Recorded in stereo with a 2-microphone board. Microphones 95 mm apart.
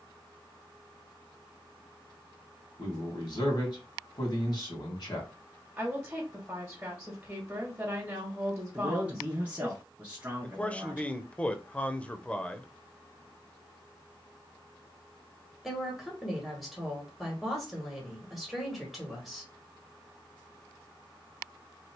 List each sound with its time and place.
2.8 s a man speaking: 50° left (ahead or behind), 2 m
5.8 s a woman speaking: 10° right (ahead or behind), 1.7 m
8.7 s a man speaking: 15° right (ahead or behind), 1.0 m
10.4 s a man speaking: 15° left (ahead or behind), 0.7 m
15.6 s a woman speaking: 5° right (ahead or behind), 1.7 m